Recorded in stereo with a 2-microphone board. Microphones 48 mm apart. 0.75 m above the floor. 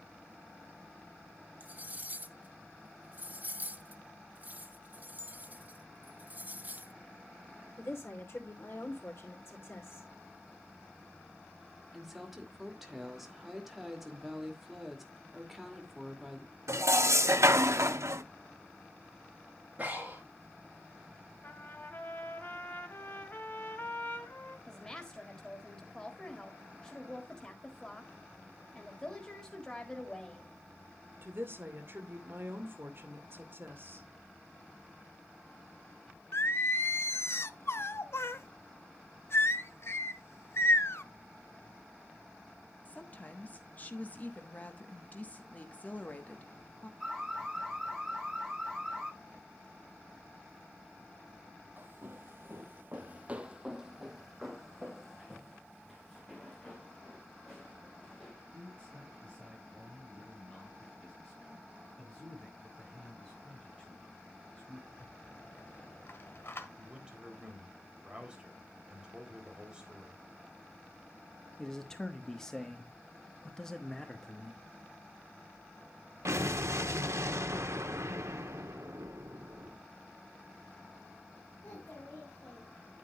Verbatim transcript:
To this I attribute my own fortunate success. In Celtic folk tales, high tides and valley floods are accounted for by the attack the flock, and the villagers would drive it away. To this I attribute my own fortunate success. Sometimes she was even rather indecently exhilarated. It is eternity saying, what does it matter to me?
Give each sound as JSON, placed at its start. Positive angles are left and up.
{"t": 1.6, "sound": "cutlery clinking", "side_deg": -35, "distance_m": 0.8}
{"t": 7.8, "sound": "a woman speaking", "side_deg": 60, "distance_m": 3.0}
{"t": 11.9, "sound": "a woman speaking", "side_deg": -5, "distance_m": 2.5}
{"t": 16.7, "sound": "dishes clattering", "side_deg": -80, "distance_m": 0.7}
{"t": 19.8, "sound": "breathing", "side_deg": -30, "distance_m": 6.0}
{"t": 21.4, "sound": "a trumpet", "side_deg": 45, "distance_m": 1.5}
{"t": 24.7, "sound": "a woman speaking", "side_deg": 15, "distance_m": 1.7}
{"t": 31.2, "sound": "a woman speaking", "side_deg": -50, "distance_m": 2.0}
{"t": 36.3, "sound": "singing", "side_deg": 60, "distance_m": 0.7}
{"t": 42.9, "sound": "a woman speaking", "side_deg": 35, "distance_m": 1.0}
{"t": 47.0, "sound": "an alarm", "side_deg": 0, "distance_m": 8.0}
{"t": 51.8, "sound": "footsteps", "side_deg": -45, "distance_m": 1.5}
{"t": 58.5, "sound": "a man speaking", "side_deg": 20, "distance_m": 7.0}
{"t": 64.9, "sound": "a rattle", "side_deg": 55, "distance_m": 1.6}
{"t": 66.8, "sound": "a man speaking", "side_deg": -20, "distance_m": 3.0}
{"t": 71.6, "sound": "a man speaking", "side_deg": 10, "distance_m": 1.0}
{"t": 76.2, "sound": "an explosion", "side_deg": -85, "distance_m": 0.9}
{"t": 81.6, "sound": "a child speaking", "side_deg": 35, "distance_m": 5.5}